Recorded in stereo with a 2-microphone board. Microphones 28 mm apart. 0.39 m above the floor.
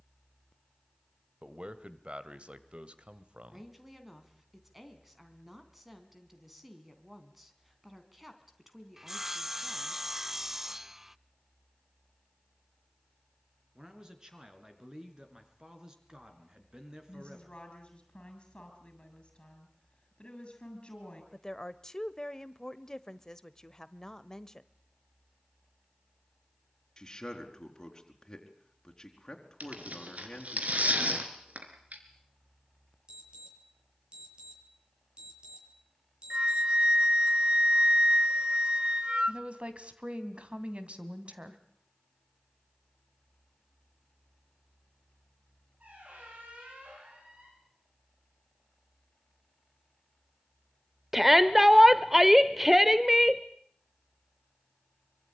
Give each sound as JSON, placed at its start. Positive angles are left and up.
{"t": 1.4, "sound": "a man speaking", "side_deg": -45, "distance_m": 1.9}
{"t": 3.5, "sound": "a woman speaking", "side_deg": -5, "distance_m": 3.5}
{"t": 9.0, "sound": "sawing", "side_deg": -15, "distance_m": 0.5}
{"t": 13.8, "sound": "a man speaking", "side_deg": -30, "distance_m": 4.0}
{"t": 17.1, "sound": "a woman speaking", "side_deg": 40, "distance_m": 7.5}
{"t": 21.3, "sound": "a woman speaking", "side_deg": 20, "distance_m": 1.2}
{"t": 27.0, "sound": "a man speaking", "side_deg": 20, "distance_m": 4.0}
{"t": 29.6, "sound": "tearing paper", "side_deg": -65, "distance_m": 3.5}
{"t": 33.1, "sound": "an alarm", "side_deg": -40, "distance_m": 7.0}
{"t": 36.3, "sound": "a flute", "side_deg": -35, "distance_m": 0.8}
{"t": 39.3, "sound": "a woman speaking", "side_deg": -45, "distance_m": 2.5}
{"t": 45.8, "sound": "a squeak", "side_deg": -60, "distance_m": 8.0}
{"t": 51.1, "sound": "a shout", "side_deg": -10, "distance_m": 1.1}